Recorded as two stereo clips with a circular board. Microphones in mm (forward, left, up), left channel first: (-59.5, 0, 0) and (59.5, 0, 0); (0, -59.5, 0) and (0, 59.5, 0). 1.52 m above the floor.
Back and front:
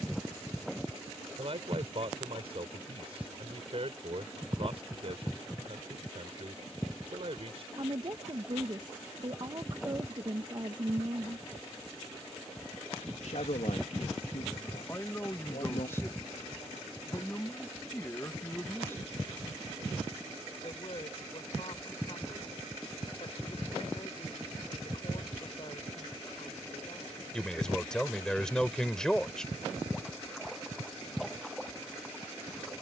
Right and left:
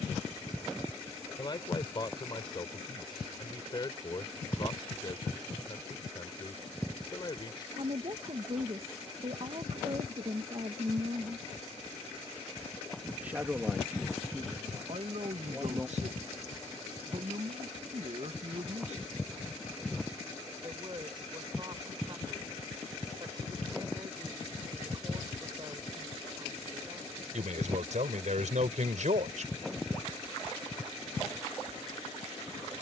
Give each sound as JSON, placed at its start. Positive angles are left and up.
{"t": 1.4, "sound": "a man speaking", "azimuth_deg": -35}
{"t": 7.8, "sound": "a woman speaking", "azimuth_deg": 50}
{"t": 13.2, "sound": "a man speaking", "azimuth_deg": 165}
{"t": 14.9, "sound": "a man speaking", "azimuth_deg": 110}
{"t": 20.6, "sound": "a woman speaking", "azimuth_deg": 140}
{"t": 27.3, "sound": "a man speaking", "azimuth_deg": 95}